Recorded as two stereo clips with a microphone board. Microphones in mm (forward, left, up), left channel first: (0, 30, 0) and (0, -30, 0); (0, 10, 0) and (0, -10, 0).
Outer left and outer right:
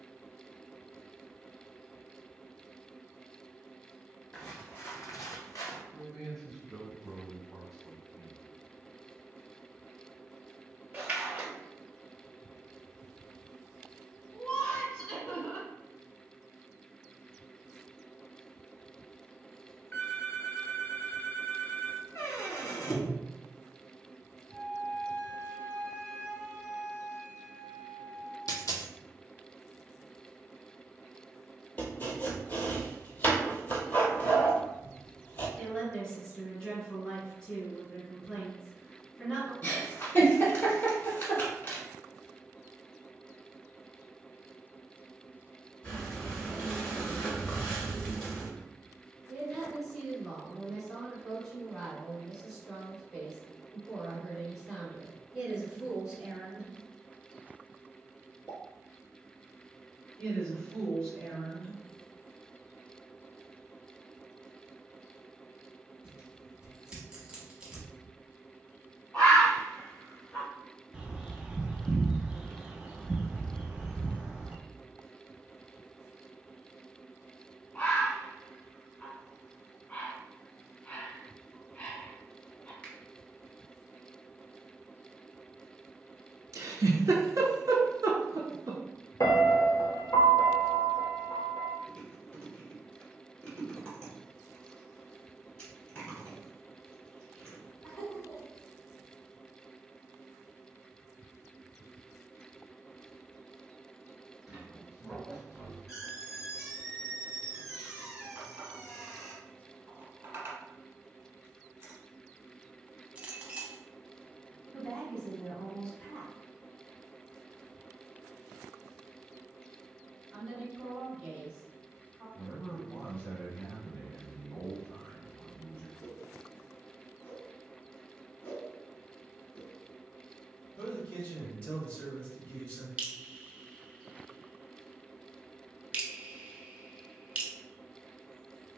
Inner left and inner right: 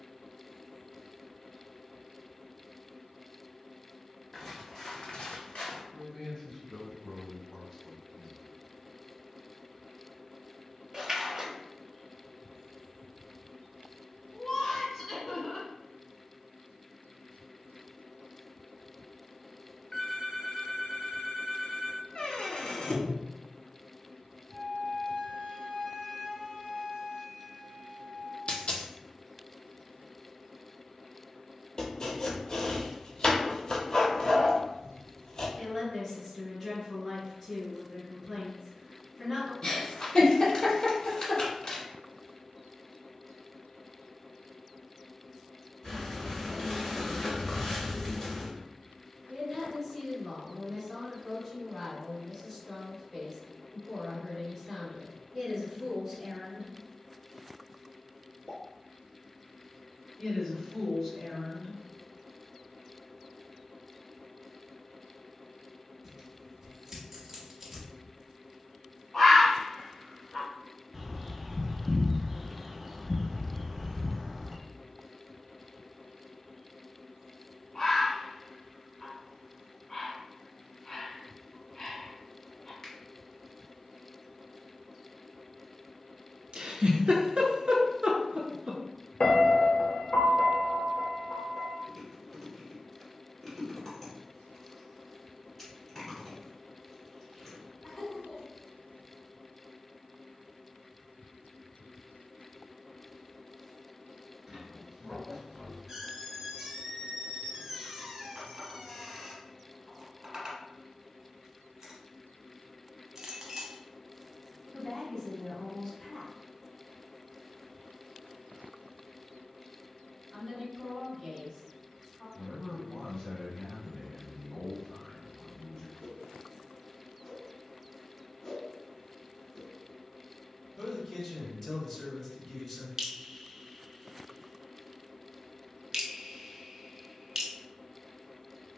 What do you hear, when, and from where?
4.3 s footsteps: 10° left (ahead or behind), 1.1 m; by 5.8 s 60° left (ahead or behind), 1.0 m
5.9 s a man speaking: 5° left (ahead or behind), 1.2 m
10.9 s a splash: 30° right (ahead or behind), 0.9 m
14.3 s laughter: 20° left (ahead or behind), 1.6 m
19.9 s a phone ringing: 25° left (ahead or behind), 1.1 m
22.1 s a squeak: 60° left (ahead or behind), 0.7 m
24.5 s a flute: 25° left (ahead or behind), 1.3 m
28.5 s a dropped coin: 70° left (ahead or behind), 0.6 m
31.8 s chopping: 35° left (ahead or behind), 0.8 m
35.6 s a woman speaking: 15° left (ahead or behind), 1.7 m
39.6 s a giggle: 35° left (ahead or behind), 1.1 m
45.8 s breathing: 25° left (ahead or behind), 1.3 m
49.3 s a woman speaking: centre (ahead or behind), 1.8 m
55.3 s a woman speaking: 20° right (ahead or behind), 1.7 m
58.5 s a pop: 5° left (ahead or behind), 1.2 m
60.2 s a woman speaking: 10° left (ahead or behind), 1.8 m
66.0 s tearing paper: 15° right (ahead or behind), 1.0 m
69.1 s a bird: 10° left (ahead or behind), 1.4 m
70.9 s a bird: 15° right (ahead or behind), 0.5 m
77.8 s a bird: 20° left (ahead or behind), 0.9 m
82.8 s a finger snap: 20° left (ahead or behind), 0.9 m
86.5 s a giggle: 65° right (ahead or behind), 0.6 m
89.2 s a piano: 75° left (ahead or behind), 0.7 m
91.9 s chewing: 15° left (ahead or behind), 1.7 m
97.8 s laughter: 15° left (ahead or behind), 1.4 m
104.5 s a squeak: 15° right (ahead or behind), 1.5 m
108.3 s a running tap: 40° right (ahead or behind), 1.2 m
113.2 s a clink: 20° right (ahead or behind), 0.8 m
114.7 s a woman speaking: 20° left (ahead or behind), 1.1 m
120.3 s a woman speaking: 10° right (ahead or behind), 2.0 m
122.3 s a man speaking: 35° left (ahead or behind), 1.4 m
126.0 s a whoosh: 30° left (ahead or behind), 1.6 m
130.8 s a man speaking: 20° left (ahead or behind), 1.7 m
133.0 s dripping: 25° right (ahead or behind), 0.7 m